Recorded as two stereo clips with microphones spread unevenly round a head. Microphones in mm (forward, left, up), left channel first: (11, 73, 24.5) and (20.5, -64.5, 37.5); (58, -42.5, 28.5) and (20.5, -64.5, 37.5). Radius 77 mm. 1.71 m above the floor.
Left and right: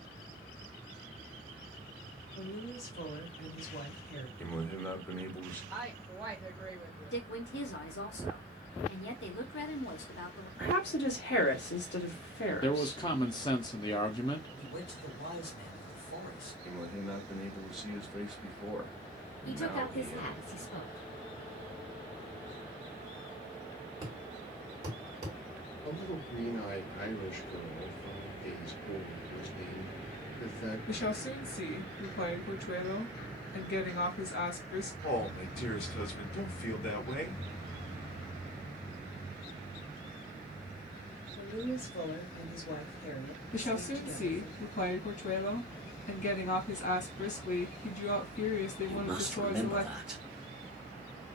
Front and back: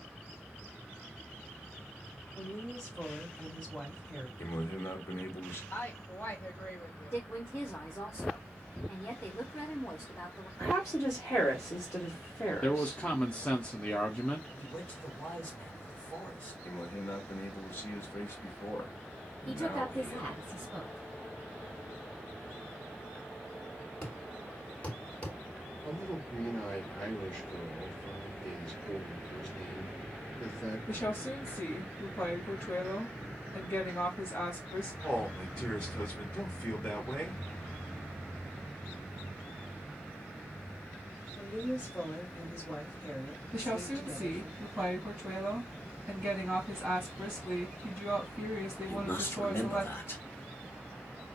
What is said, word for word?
I quite agree with you. Dick winked his eyes also, and yet they looked rather moist about the... Perhaps it is Harris instead of Ferris. There was common sense in the argument. He went to the wise man in the forest. And would he not been able to see his face before? He took out his hat as he spoke. A little green-eyed Irish girl from the days over was named Perfect. We shall soon see, replied Portruelo, and getting off his ass briskly. Oh, my dearest husband, don't feel that way. Louis Fuller and his wife Harriet. We shall soon see, replied Portruelo, and getting off his ass briskly, he drew out furiously one of the swords and left.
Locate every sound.
2.4 s a woman speaking: 120° left, 2.5 m
4.4 s a man speaking: 15° left, 1.4 m
5.7 s a woman speaking: 5° right, 1.0 m
7.1 s a woman speaking: 110° left, 0.9 m
10.6 s a woman speaking: 100° left, 1.0 m
12.6 s a man speaking: 95° left, 0.5 m
14.6 s a man speaking: 100° left, 2.5 m
16.6 s a man speaking: straight ahead, 1.0 m
19.4 s a woman speaking: 140° left, 1.4 m
24.0 s a thud: 35° right, 1.5 m
25.8 s a man speaking: 115° left, 1.8 m
30.9 s a woman speaking: 90° left, 1.1 m
35.0 s a man speaking: 110° left, 1.8 m
41.4 s a woman speaking: 95° left, 1.7 m
43.5 s a woman speaking: 135° left, 1.7 m
48.9 s a man speaking: straight ahead, 1.4 m